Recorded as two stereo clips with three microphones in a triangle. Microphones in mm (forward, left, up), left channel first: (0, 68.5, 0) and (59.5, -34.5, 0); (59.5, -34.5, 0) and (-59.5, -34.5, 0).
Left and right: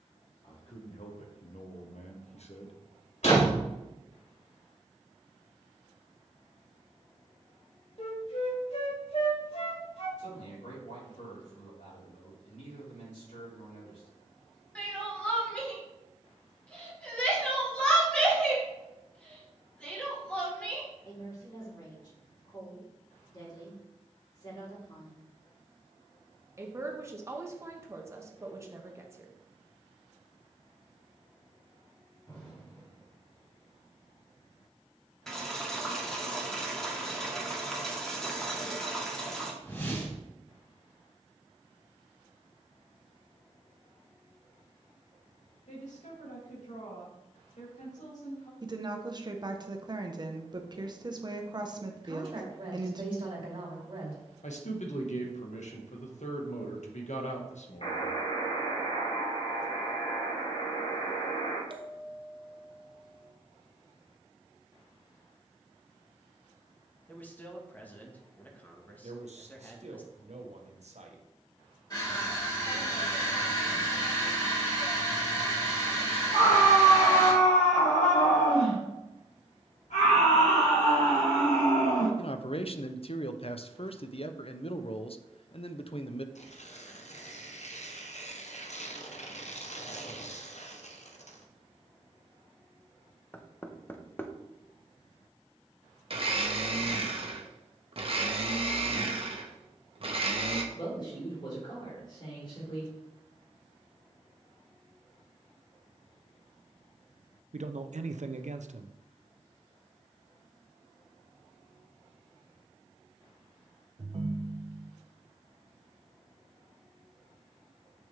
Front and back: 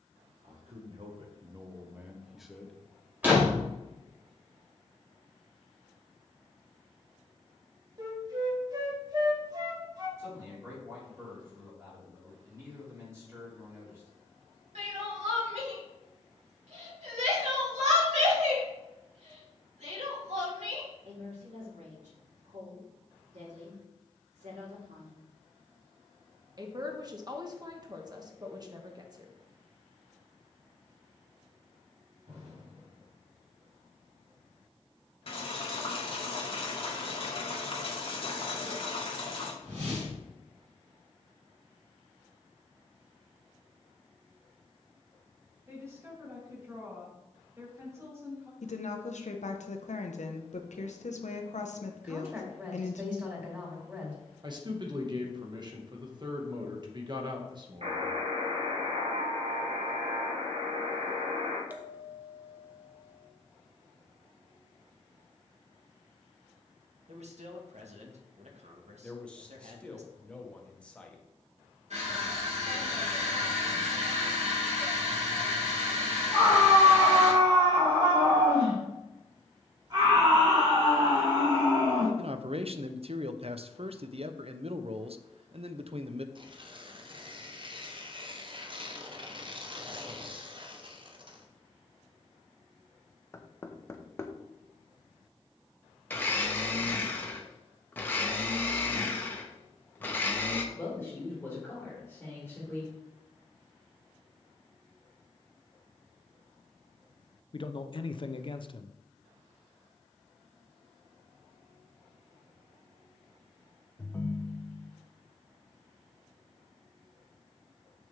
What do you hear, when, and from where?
0.4 s a man speaking: 160° left, 1.4 m; by 2.8 s 80° left, 1.3 m
3.2 s a door slam: 105° left, 4 m
8.0 s a flute: 130° left, 2 m
10.2 s a man speaking: 115° left, 4 m
14.8 s crying: 160° right, 2.5 m
21.1 s a woman speaking: 175° left, 3.5 m
26.6 s a woman speaking: 125° right, 1.2 m
32.3 s an explosion: 175° left, 3 m
35.3 s boiling: 35° left, 1.9 m
39.6 s a whoosh: 170° right, 3.5 m
45.7 s a woman speaking: 115° left, 2.5 m
48.6 s a woman speaking: 5° right, 1.0 m
52.0 s a woman speaking: 110° right, 3 m
54.4 s a man speaking: 130° left, 1.4 m
57.8 s a buzzer: 155° left, 2.0 m
61.7 s a bell: 105° right, 0.7 m
67.1 s a man speaking: 165° right, 1.4 m
69.0 s a man speaking: 80° right, 1.3 m
71.9 s crushing: 175° left, 3.5 m
76.3 s a scream: 125° left, 1.6 m
82.2 s a man speaking: 150° left, 0.5 m
86.3 s tearing paper: 135° left, 0.9 m
93.3 s knocking: 55° left, 0.7 m
96.1 s a blender: 70° right, 1.0 m
100.7 s a man speaking: 75° left, 3 m
107.5 s a man speaking: 45° right, 0.6 m
114.0 s a ringtone: 70° right, 0.6 m